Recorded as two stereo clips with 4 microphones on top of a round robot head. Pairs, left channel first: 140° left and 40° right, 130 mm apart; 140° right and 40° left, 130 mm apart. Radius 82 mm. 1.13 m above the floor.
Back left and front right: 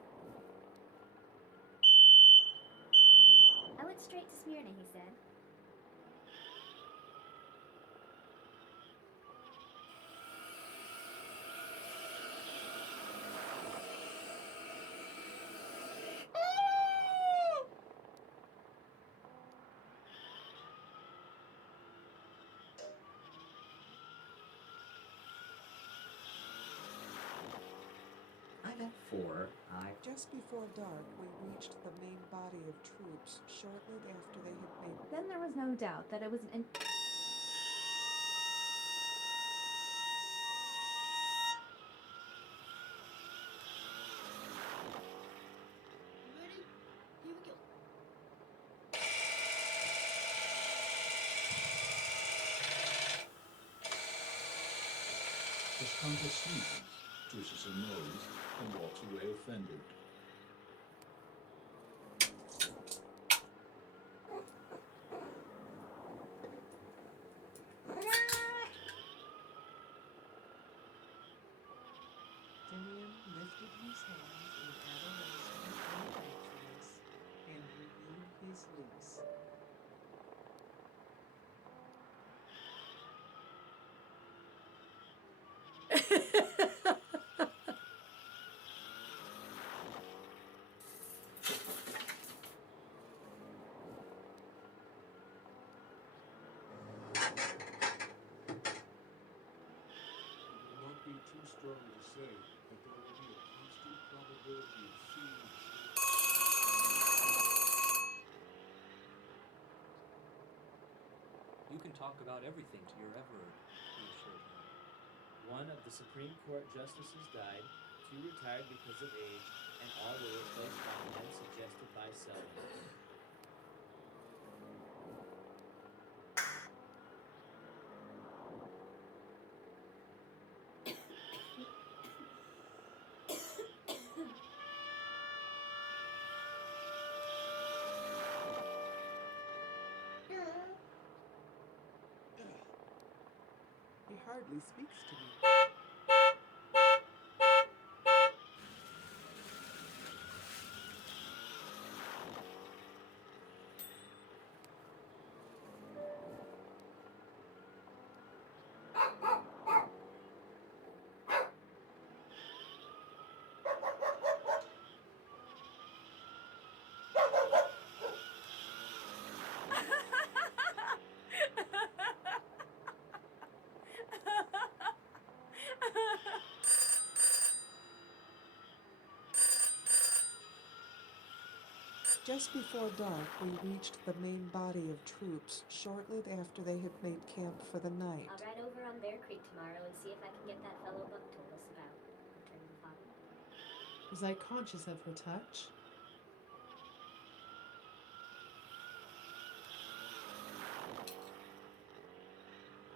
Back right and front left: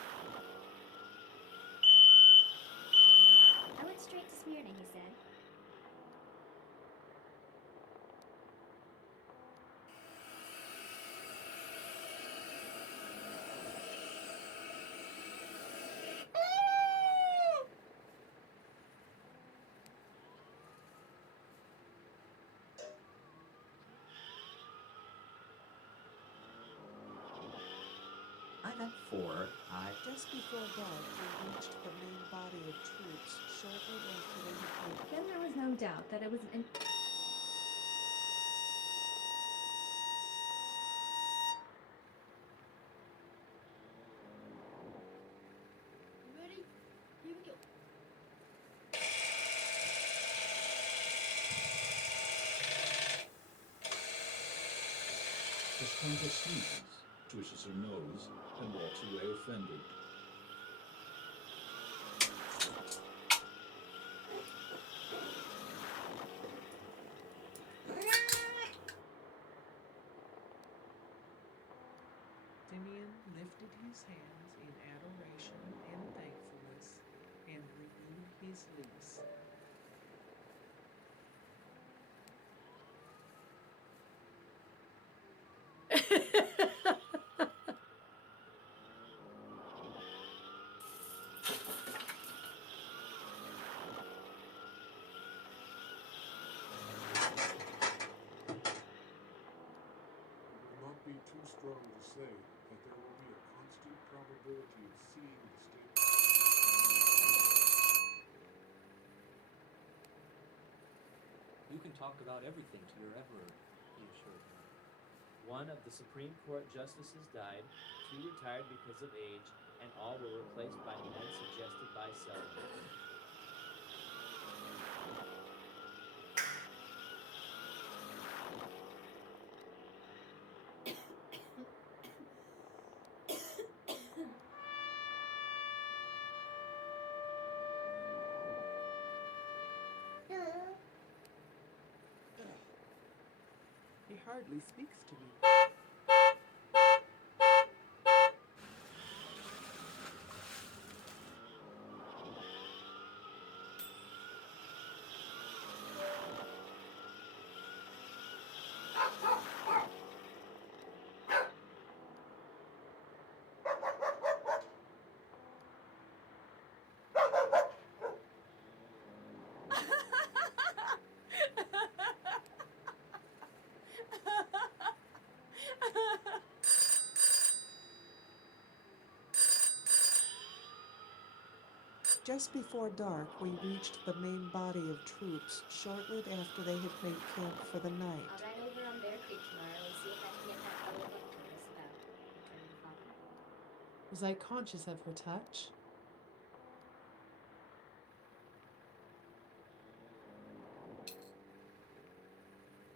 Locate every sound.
1.8 s a fire alarm: 125° left, 2 m
3.8 s a woman speaking: 60° left, 0.8 m
9.9 s a hiss: 165° right, 1.4 m
16.3 s a scream: 55° left, 0.5 m
22.8 s a cowbell: 110° left, 2 m
28.6 s a man speaking: 115° left, 1.3 m
30.0 s a woman speaking: 85° right, 0.6 m
35.1 s a woman speaking: 145° right, 0.7 m
36.7 s a violin: 130° right, 0.6 m
46.2 s a child speaking: 40° right, 0.9 m
48.9 s a camera shutter: 175° right, 1.8 m
55.8 s a man speaking: 50° left, 1.7 m
62.2 s a splash: 50° right, 0.6 m
64.3 s a cat meowing: 65° left, 0.5 m
68.0 s a crack: 55° left, 2 m
72.7 s a woman speaking: 150° right, 0.8 m
79.2 s a piano: 45° left, 1.4 m
85.9 s a giggle: 75° right, 0.5 m
90.8 s an explosion: 135° left, 2 m
96.7 s dishes clattering: 160° left, 1.6 m
100.5 s a man speaking: 110° left, 1.3 m
106.0 s a phone ringing: 50° left, 0.7 m
111.7 s a man speaking: 5° right, 1.0 m
115.4 s a man speaking: 40° right, 1.2 m
122.3 s throat clearing: 90° left, 1.8 m
126.4 s a clap: 65° left, 0.8 m
130.8 s a cough: 85° left, 1.7 m
134.5 s a trumpet: 170° left, 1.3 m
140.3 s a child speaking: 105° left, 0.8 m
142.4 s a gasp: 100° left, 0.8 m
144.1 s a woman speaking: 100° left, 0.6 m
145.4 s an alarm: 165° left, 1.9 m
148.6 s breathing: 135° left, 0.7 m
153.8 s a microwave: 135° left, 0.8 m
155.9 s a piano: 55° left, 2 m
158.9 s a dog barking: 170° right, 1.7 m
163.7 s a dog barking: 55° right, 0.6 m
169.7 s laughter: 75° left, 0.5 m
176.6 s a phone ringing: 35° left, 1.1 m
182.2 s a woman speaking: 175° left, 0.6 m
188.3 s a woman speaking: 60° left, 1.9 m
194.1 s a woman speaking: 95° left, 0.7 m
201.1 s a dropped coin: 125° left, 0.9 m